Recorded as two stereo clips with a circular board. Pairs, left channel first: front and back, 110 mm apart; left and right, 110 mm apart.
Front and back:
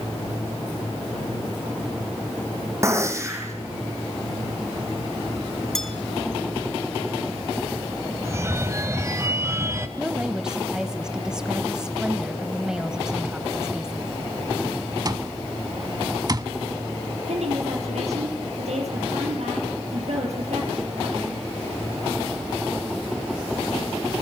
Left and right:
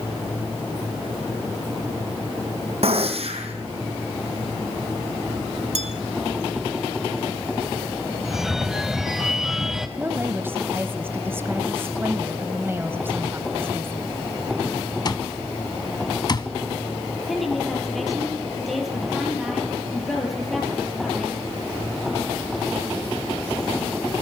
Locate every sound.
2.8 s a gunshot: 115° right, 2 m
5.8 s a bell: 85° left, 1.1 m
8.2 s a phone ringing: 175° right, 0.8 m
10.0 s a woman speaking: 105° right, 1.0 m
15.1 s an alarm clock: 135° left, 0.7 m
17.3 s a woman speaking: straight behind, 6 m